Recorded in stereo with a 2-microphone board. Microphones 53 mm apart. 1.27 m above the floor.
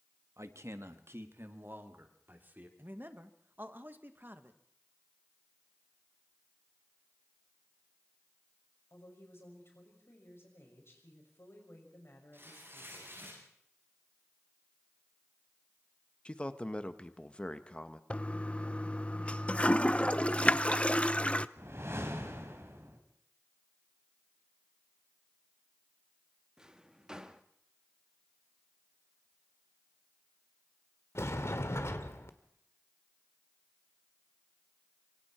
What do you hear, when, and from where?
0.4 s a man speaking: 75° right (ahead or behind), 1.6 m; by 2.7 s 35° right (ahead or behind), 3 m
2.8 s a man speaking: 45° right (ahead or behind), 1.6 m
8.9 s a woman speaking: 55° left (ahead or behind), 6.5 m
12.3 s tearing paper: 50° right (ahead or behind), 9 m
16.2 s a man speaking: 25° left (ahead or behind), 1.4 m
18.1 s a toilet flushing: 25° left (ahead or behind), 0.5 m
21.6 s a whoosh: 60° right (ahead or behind), 3 m
26.6 s a drawer: 15° right (ahead or behind), 1.2 m
31.1 s a sliding door: 65° left (ahead or behind), 1.7 m